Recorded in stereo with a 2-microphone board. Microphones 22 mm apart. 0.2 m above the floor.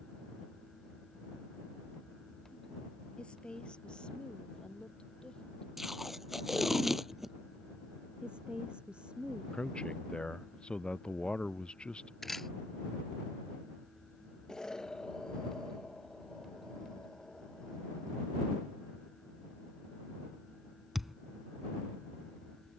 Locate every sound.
3.2 s a woman speaking: 60° left (ahead or behind); by 5.7 s 45° left (ahead or behind)
5.8 s tape being pulled: 10° right (ahead or behind)
8.2 s a woman speaking: 60° right (ahead or behind)
9.5 s a man speaking: 50° left (ahead or behind)
12.2 s a camera shutter: 20° left (ahead or behind)
14.5 s an explosion: 35° left (ahead or behind)
20.9 s a thud: 10° right (ahead or behind)